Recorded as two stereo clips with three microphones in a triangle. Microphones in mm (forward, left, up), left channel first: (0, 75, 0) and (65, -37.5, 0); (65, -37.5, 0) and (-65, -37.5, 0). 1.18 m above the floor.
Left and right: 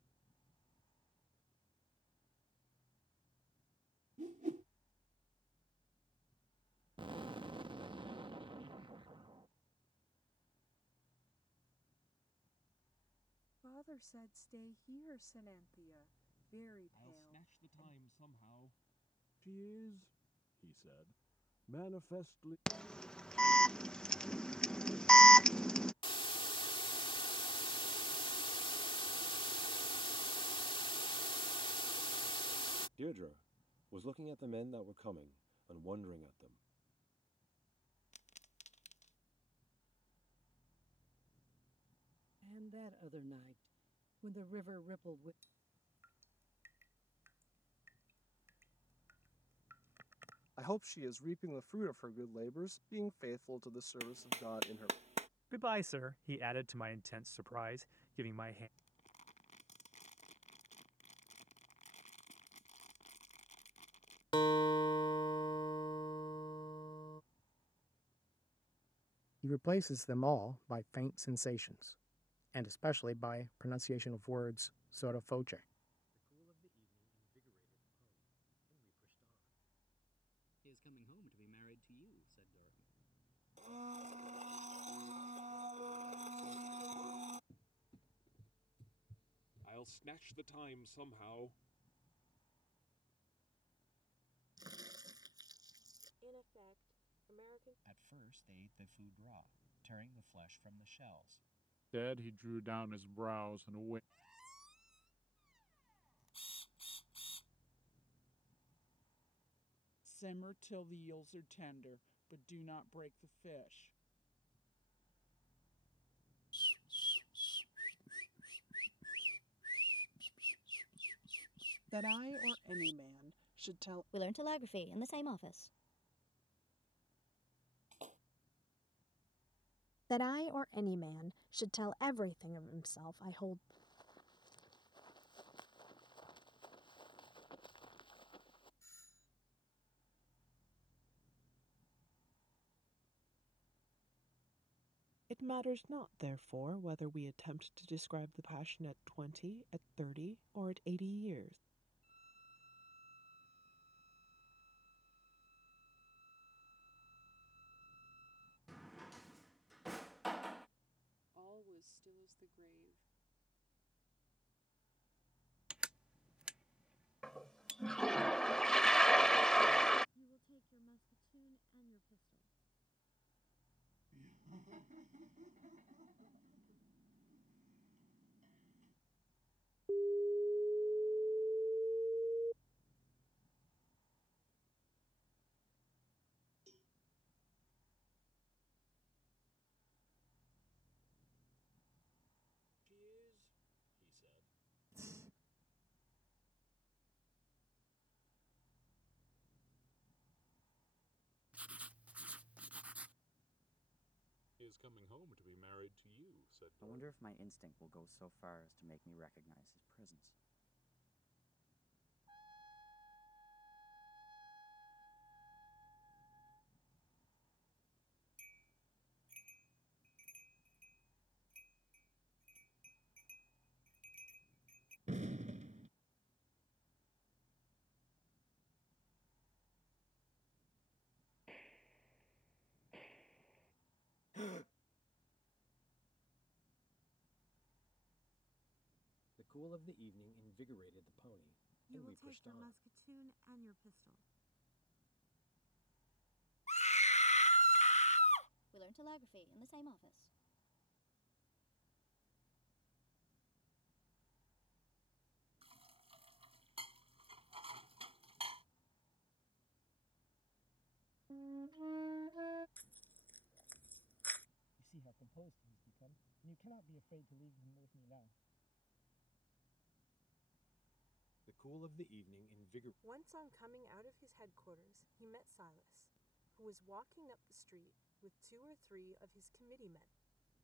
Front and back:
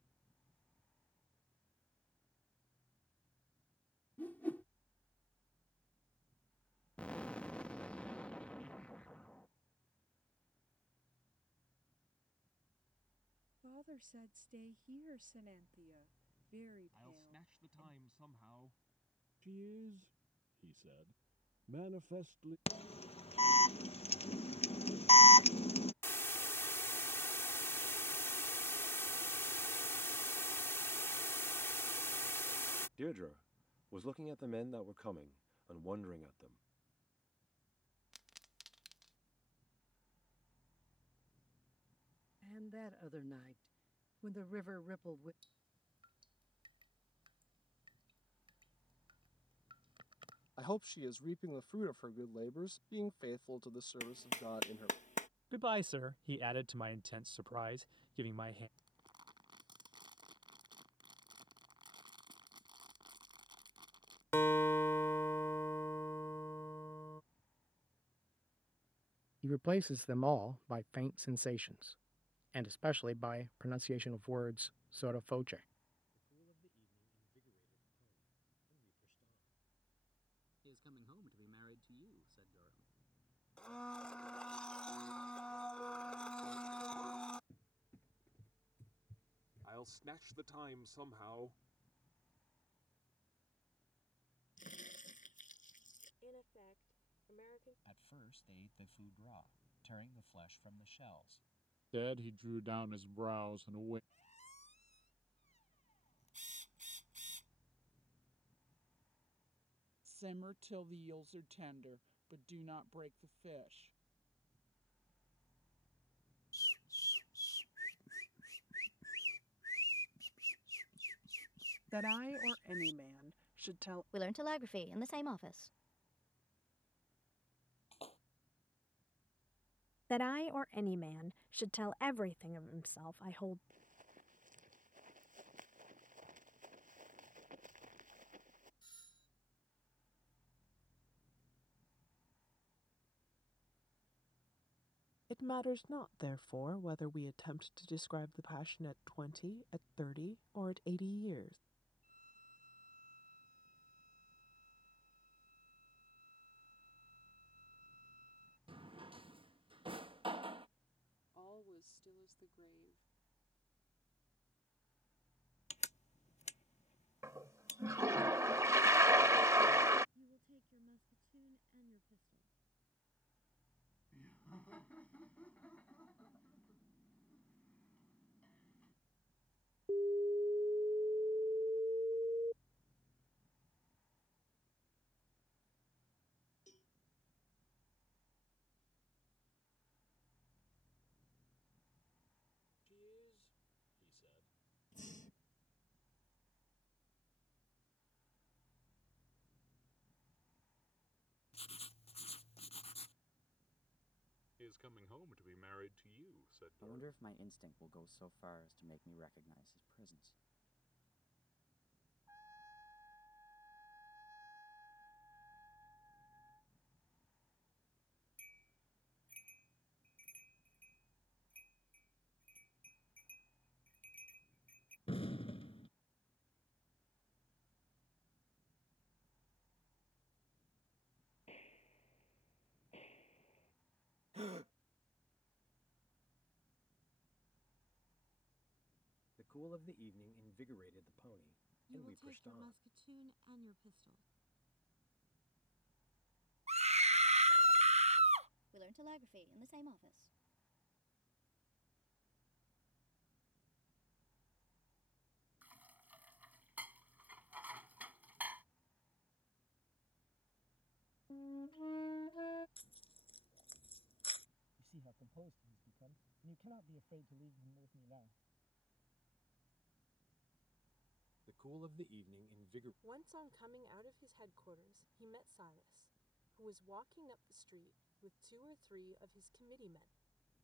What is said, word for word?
Father said stay here, Sinanthia. Very pale. I'll snatch the time somehow. She is, he said, manifestly... Deirdre was looking at the men that were coming and wondering at them. And that other night, when the river rippled with... I hope she is reaping the fruit of her good labors, being faithful to the service of God in her... Goodbye, sir, he added to my intense surprise, giving my hand... He replaces them all by faint sensations, and especially by pronunciation of words sotto voce. The cool of the evening invigorated home, and we pushed on. He is coming home to be married to you, said Durham. I'll snatch the time somehow. In effect, American... At first, they ate the food raw, tearing the flesh from the shells. Instead, he drew down his brows and away. Simmer till the eels are tender, but do not break the fish. That I or any man should tell... We learned telegraphy in the same office. That I or any man should tell everything of himself I hold. It matters not, therefore, whether we attempt to describe the passion at twenty, at thirty, or at eighty years. Was still as the grave. You will take your musketoon and your pistol. He is coming home to be married to you, said Dorothy. I wonder if my instinct will go so far as to make me recognize his presence. The cool of the evening invigorated the pony, you and we pushed on. You will take your musketoon and your pistol. We learned telegraphy in the same office. You see how composed he has become, and you cannot be afraid to leave him with me now. The cool of the evening invigorated. Once on coming out of his headquarters, he met Silas, who was walking up the street with two or three of his committee men.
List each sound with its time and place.
4.2 s a whoosh: 75° right
7.0 s an explosion: 75° right
13.6 s a woman speaking: 175° right
16.9 s a man speaking: 95° left
19.4 s a man speaking: 170° right
22.7 s an alarm: 35° left
26.0 s a hiss: 70° left
33.0 s a man speaking: 95° right
38.1 s a pop: 90° left
42.4 s a man speaking: 95° right
45.4 s dripping: 130° right
50.6 s a man speaking: 55° left
54.0 s a clap: 25° right
55.5 s a man speaking: 130° right
58.8 s crumpling: 130° left
64.3 s a guitar: 70° left
69.4 s a man speaking: 125° left
76.1 s a man speaking: 20° left
80.6 s a man speaking: 125° left
83.6 s a blender: 85° right
87.5 s a cupboard door: 75° left
89.6 s a man speaking: 120° left
94.6 s a crack: straight ahead
96.2 s a woman speaking: 15° right
97.8 s a man speaking: 40° right
101.9 s a man speaking: 135° right
104.1 s a squeak: 25° left
106.3 s a drill: 165° left
110.0 s a woman speaking: 145° left
116.5 s a bird: 60° left
121.9 s a woman speaking: 105° right
124.1 s a woman speaking: 80° left
127.9 s a splash: 40° right
130.1 s a woman speaking: 75° left
133.7 s running footsteps: straight behind; by 138.7 s 170° left
138.8 s a doorbell: 50° left
145.3 s a woman speaking: 50° right
152.0 s a violin: 25° right
158.7 s a drawer: 150° right
161.3 s a woman speaking: 45° right
165.7 s crushing: 25° left
167.2 s a toilet flushing: 160° right
170.2 s a woman speaking: 175° left
174.1 s laughter: 80° right
179.9 s an alarm: 130° right
186.7 s a cowbell: 25° right
192.9 s a man speaking: 40° right
194.9 s breathing: 10° left
201.5 s writing: 20° left
204.6 s a man speaking: 100° right
206.8 s a man speaking: 50° left
212.3 s a trumpet: 110° right
218.4 s a bell: 75° right
225.1 s an explosion: 40° right
231.5 s a gunshot: 35° left
234.3 s a gasp: 145° left
239.4 s a man speaking: 70° left
241.9 s a woman speaking: 130° right
246.7 s a scream: 150° left
248.7 s a woman speaking: 165° left
255.6 s dishes clattering: 100° right
261.3 s a flute: 25° right
262.8 s tearing paper: 45° left
264.8 s a man speaking: 140° left
271.5 s a man speaking: 140° left
273.0 s a woman speaking: 125° right